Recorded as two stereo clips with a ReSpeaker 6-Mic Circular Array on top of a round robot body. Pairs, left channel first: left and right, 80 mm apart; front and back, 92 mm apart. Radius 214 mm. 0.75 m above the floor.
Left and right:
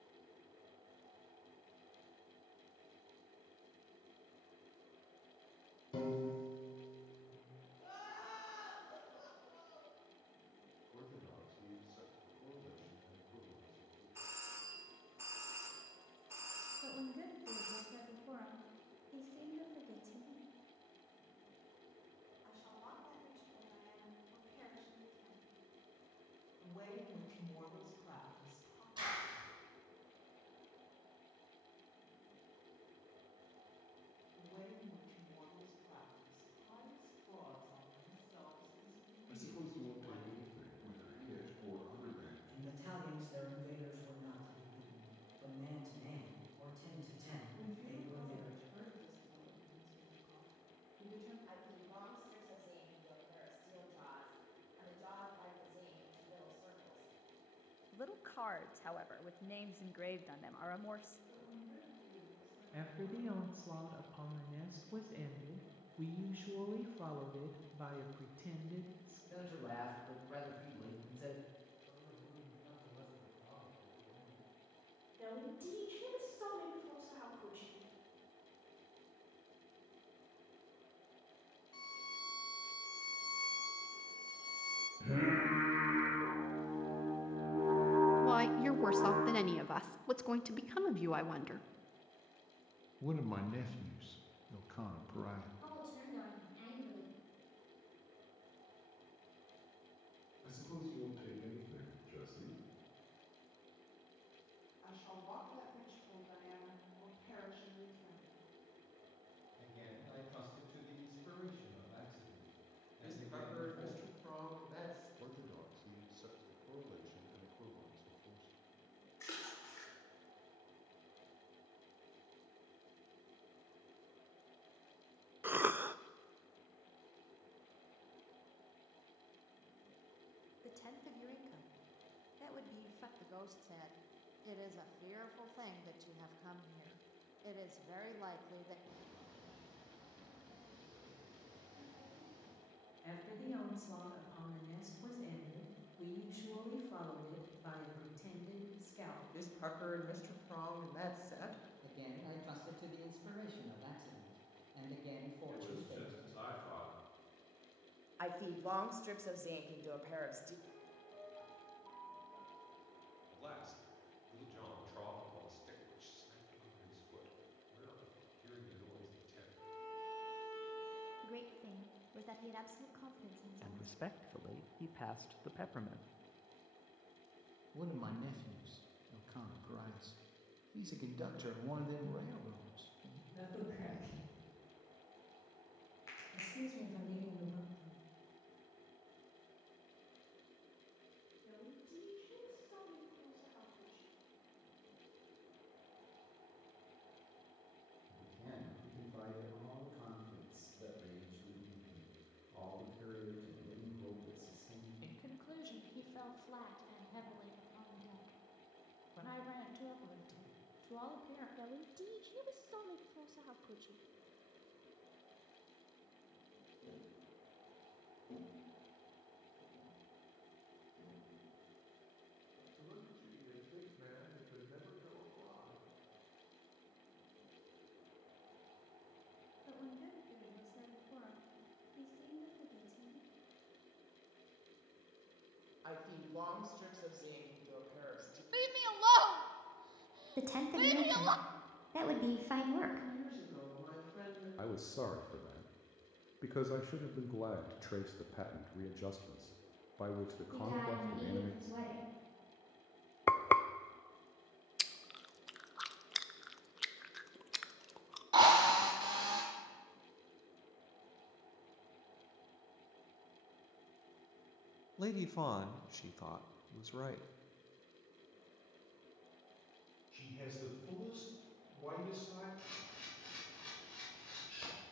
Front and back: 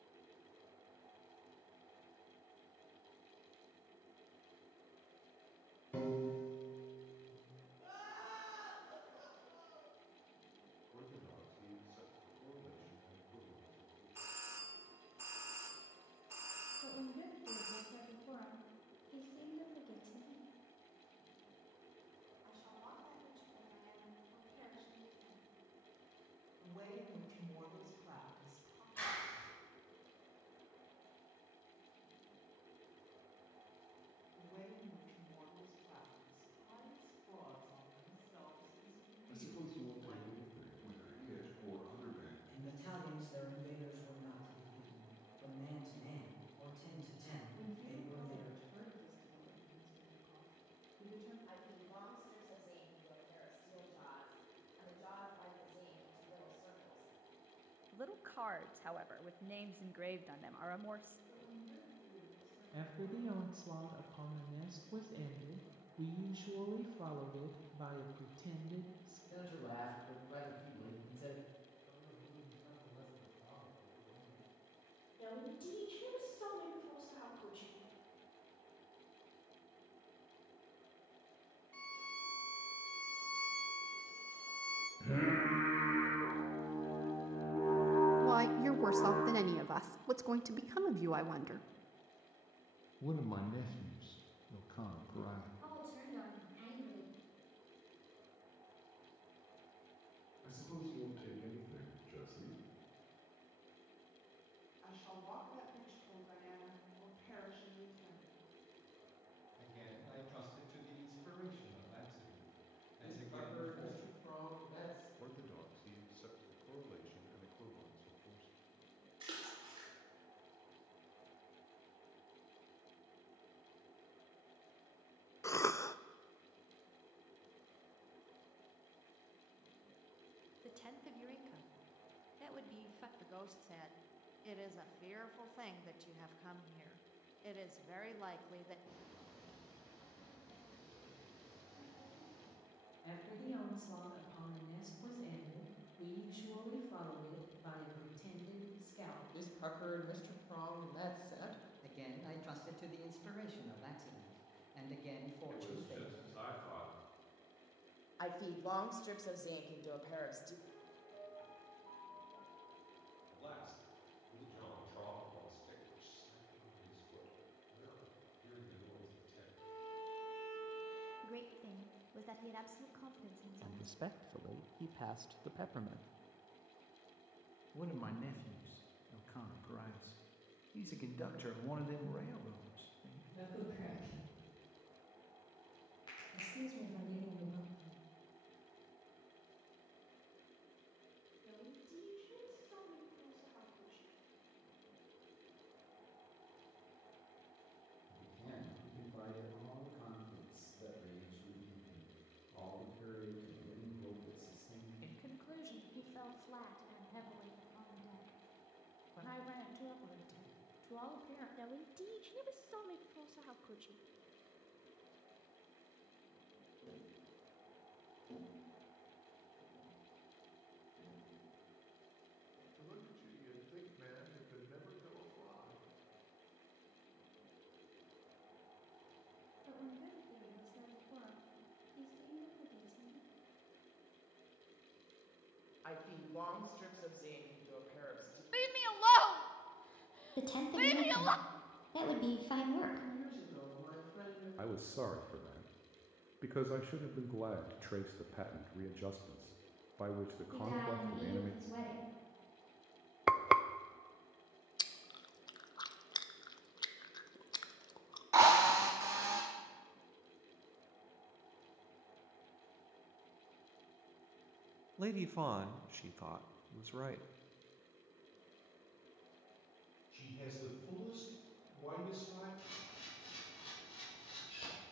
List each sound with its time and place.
5.9 s a piano: 70° left, 1.5 m
7.8 s crying: 125° left, 2 m
10.9 s a man speaking: 70° left, 2 m
14.2 s a doorbell: 130° right, 1.2 m
16.8 s a woman speaking: 35° right, 1.7 m
22.4 s a woman speaking: 140° left, 2.5 m
26.6 s a woman speaking: 130° left, 3 m
29.0 s a clap: 70° right, 4.5 m
34.4 s a woman speaking: 75° left, 2.5 m
39.3 s a man speaking: 40° left, 2.5 m
40.8 s a man speaking: 85° right, 1.8 m
42.5 s a man speaking: 45° right, 3.5 m
47.5 s a woman speaking: 135° right, 1.6 m
51.5 s a woman speaking: 40° right, 2.0 m
57.9 s a woman speaking: 125° left, 0.6 m
61.3 s a woman speaking: 70° right, 3 m
62.7 s a woman speaking: 155° right, 0.9 m
69.3 s a man speaking: 20° left, 4 m
71.8 s a man speaking: 80° left, 5 m
75.2 s a woman speaking: 25° right, 3.5 m
81.7 s a violin: 75° left, 0.8 m
85.0 s singing: 60° right, 0.5 m
88.2 s a woman speaking: 160° left, 0.6 m
93.0 s a man speaking: 5° left, 0.8 m
95.6 s a woman speaking: 110° left, 3.5 m
100.4 s a man speaking: 70° left, 4 m
104.8 s a woman speaking: 80° left, 2.5 m
109.6 s a man speaking: 90° left, 4 m
113.0 s a woman speaking: straight ahead, 3 m
115.2 s a man speaking: 75° right, 1.4 m
119.2 s a splash: 150° left, 0.6 m
125.4 s a cough: 40° right, 0.5 m
130.6 s a woman speaking: 105° left, 1.2 m
133.2 s a woman speaking: 100° right, 0.9 m
138.9 s footsteps: 105° right, 1.3 m; by 142.5 s 60° right, 3.5 m
143.0 s a woman speaking: 40° left, 3 m
149.3 s a woman speaking: 35° left, 1.3 m
151.8 s a man speaking: 90° right, 1.2 m
155.5 s a man speaking: 75° left, 3.5 m
158.2 s a woman speaking: 40° right, 1.1 m
160.7 s a piano: 5° left, 3.5 m
163.3 s a man speaking: 5° left, 2.5 m
169.6 s a violin: 40° right, 3.5 m
171.2 s a woman speaking: 130° right, 1.0 m
173.6 s a man speaking: 160° left, 0.5 m
177.7 s a man speaking: 65° right, 1.0 m
183.3 s a crack: 35° left, 4 m
186.3 s a woman speaking: 135° left, 2.5 m
191.4 s a woman speaking: 90° left, 4 m
198.1 s a man speaking: 25° right, 3 m
205.0 s a woman speaking: 55° left, 1.3 m
211.6 s a woman speaking: 100° right, 0.5 m
216.8 s tapping: 90° left, 2.5 m
222.8 s a man speaking: 95° right, 2 m
229.7 s a woman speaking: 135° left, 1.5 m
235.8 s a woman speaking: 70° right, 1.7 m
238.5 s a shout: 75° right, 0.5 m
240.4 s a woman speaking: 30° right, 0.9 m
242.9 s a woman speaking: 5° right, 3.5 m
244.6 s a man speaking: 120° left, 0.7 m
250.5 s a woman speaking: 85° right, 2 m
253.3 s frying: 110° left, 0.6 m
254.8 s chewing: straight ahead, 0.6 m
258.3 s a drill: 120° right, 0.5 m
265.0 s a man speaking: 120° left, 0.5 m
270.1 s a man speaking: 15° left, 4.5 m
272.6 s a camera shutter: 15° left, 3 m